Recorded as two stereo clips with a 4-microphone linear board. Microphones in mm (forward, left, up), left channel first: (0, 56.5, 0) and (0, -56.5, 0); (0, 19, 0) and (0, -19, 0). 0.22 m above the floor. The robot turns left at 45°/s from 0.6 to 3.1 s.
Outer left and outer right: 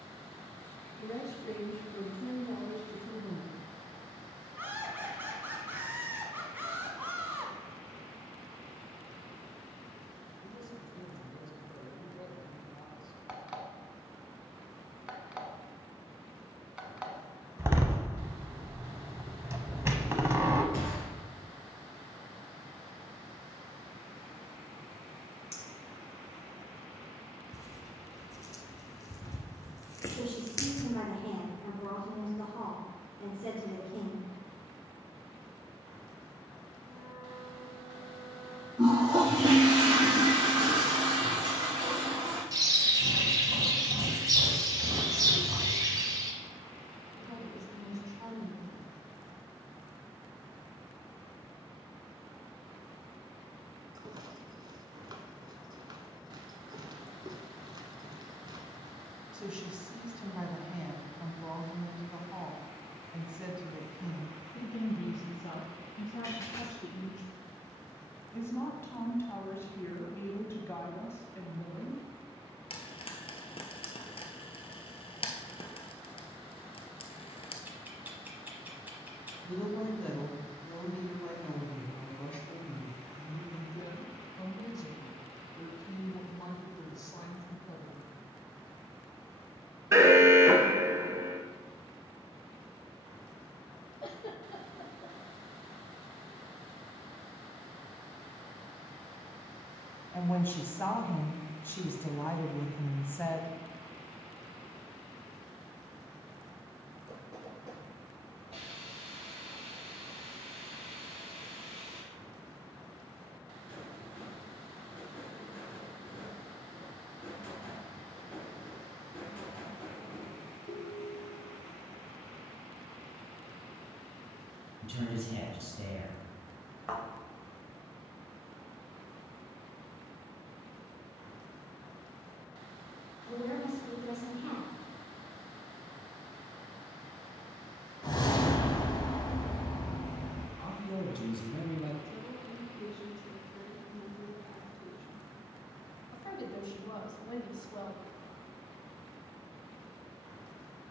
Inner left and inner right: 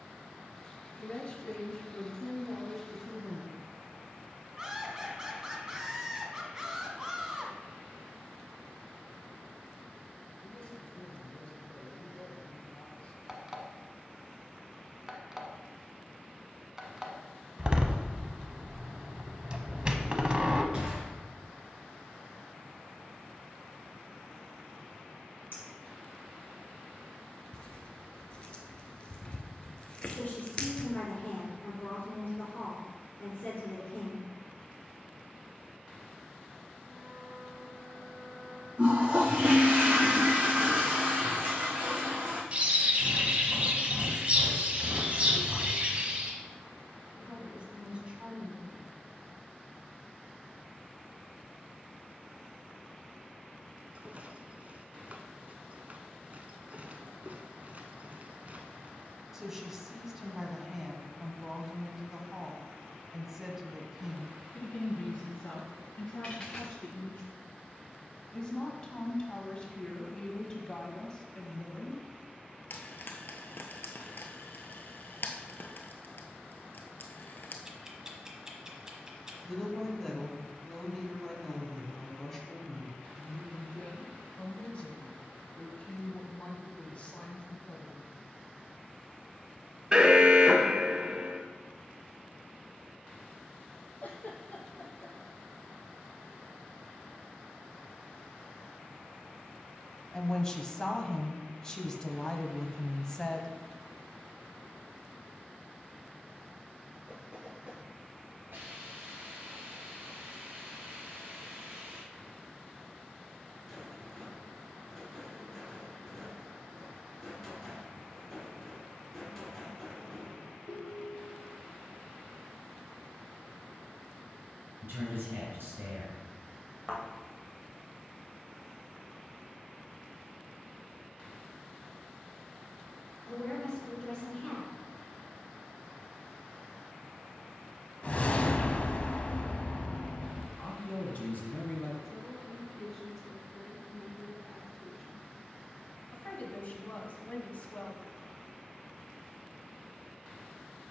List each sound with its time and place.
1.0 s a woman speaking: 70° left, 1.2 m; by 3.7 s 25° right, 1.2 m
4.6 s laughter: 20° right (ahead or behind), 1.4 m
10.4 s a man speaking: 35° left (ahead or behind), 1.4 m
13.3 s an alarm clock: 10° right (ahead or behind), 1.0 m
17.6 s a door slam: 25° right (ahead or behind), 0.8 m
20.7 s a gunshot: 25° right (ahead or behind), 2.5 m
25.5 s a clink: 65° left (ahead or behind), 3 m
27.5 s tearing paper: 30° left (ahead or behind), 1.0 m
30.1 s a woman speaking: 50° left (ahead or behind), 3 m
36.8 s a flute: 75° right (ahead or behind), 3.5 m
38.8 s a toilet flushing: 40° right (ahead or behind), 2 m
42.5 s a bird: 35° right (ahead or behind), 1.4 m
47.1 s a woman speaking: 30° right (ahead or behind), 1.6 m
54.0 s a rattle: 40° right (ahead or behind), 0.8 m
59.3 s a woman speaking: 10° right (ahead or behind), 1.4 m
64.5 s a woman speaking: 50° left (ahead or behind), 2.5 m
66.2 s a dropped coin: 30° left (ahead or behind), 1.6 m
68.3 s a woman speaking: 20° left (ahead or behind), 1.4 m
72.7 s frying: 55° left (ahead or behind), 0.9 m
77.7 s ticking: 15° right (ahead or behind), 1.2 m
79.4 s a woman speaking: 10° left (ahead or behind), 1.7 m
83.5 s a woman speaking: 35° left (ahead or behind), 1.5 m
89.9 s an alarm: 25° right (ahead or behind), 0.7 m
94.0 s a giggle: 50° left (ahead or behind), 1.5 m
100.1 s a woman speaking: 20° left (ahead or behind), 1.0 m
107.1 s knocking: 30° right (ahead or behind), 2 m
108.5 s a hiss: 60° right (ahead or behind), 3.5 m
113.7 s a rattle: 10° left (ahead or behind), 3 m
120.7 s a ringtone: 80° left, 2.5 m
124.8 s a man speaking: 65° right (ahead or behind), 3.5 m
126.9 s a thud: centre (ahead or behind), 3 m
133.3 s a woman speaking: 25° left (ahead or behind), 3 m
138.0 s a whoosh: 40° left (ahead or behind), 0.5 m
140.6 s a man speaking: 50° left (ahead or behind), 1.7 m
142.1 s a woman speaking: 5° left (ahead or behind), 2.5 m
146.1 s a woman speaking: 45° left (ahead or behind), 1.3 m